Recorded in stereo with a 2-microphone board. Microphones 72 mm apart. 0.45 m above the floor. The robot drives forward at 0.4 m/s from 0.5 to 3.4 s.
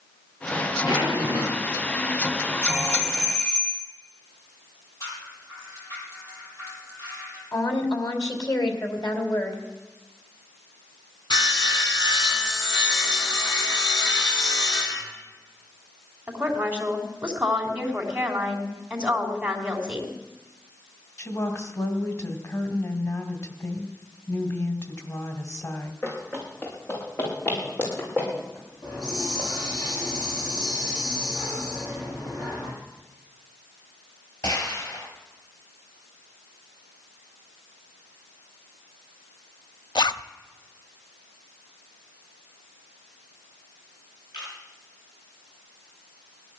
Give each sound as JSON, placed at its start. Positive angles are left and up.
{"t": 0.8, "sound": "a zipper", "side_deg": 60, "distance_m": 6.5}
{"t": 2.6, "sound": "a doorbell", "side_deg": 10, "distance_m": 4.5}
{"t": 5.0, "sound": "a rattle", "side_deg": 55, "distance_m": 7.0}
{"t": 7.5, "sound": "a woman speaking", "side_deg": 65, "distance_m": 3.0}
{"t": 11.3, "sound": "sawing", "side_deg": 80, "distance_m": 2.0}
{"t": 16.3, "sound": "a woman speaking", "side_deg": -15, "distance_m": 3.0}
{"t": 21.2, "sound": "a woman speaking", "side_deg": 45, "distance_m": 2.5}
{"t": 26.0, "sound": "running footsteps", "side_deg": 30, "distance_m": 8.0}
{"t": 28.8, "sound": "a hiss", "side_deg": 65, "distance_m": 7.0}
{"t": 34.4, "sound": "a gunshot", "side_deg": 65, "distance_m": 4.5}
{"t": 40.0, "sound": "a zipper", "side_deg": 85, "distance_m": 0.5}
{"t": 44.3, "sound": "a camera shutter", "side_deg": 70, "distance_m": 7.0}